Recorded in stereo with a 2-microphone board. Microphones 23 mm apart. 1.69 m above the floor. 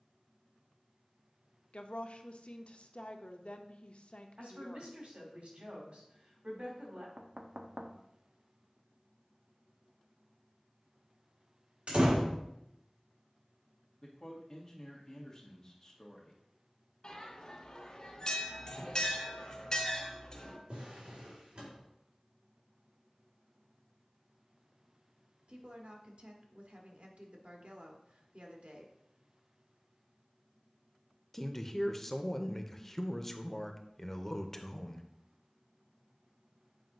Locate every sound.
1.7 s a woman speaking: 70° left (ahead or behind), 0.6 m
4.4 s a woman speaking: 80° right, 2.5 m
7.2 s knocking: 40° right (ahead or behind), 0.5 m
11.9 s a door slam: 70° right (ahead or behind), 1.6 m
14.0 s a man speaking: 25° left (ahead or behind), 1.7 m
17.0 s a bell: 35° left (ahead or behind), 1.8 m
20.7 s a drawer: 60° right (ahead or behind), 3 m
25.5 s a woman speaking: 85° right, 1.2 m
31.3 s a man speaking: 15° left (ahead or behind), 0.5 m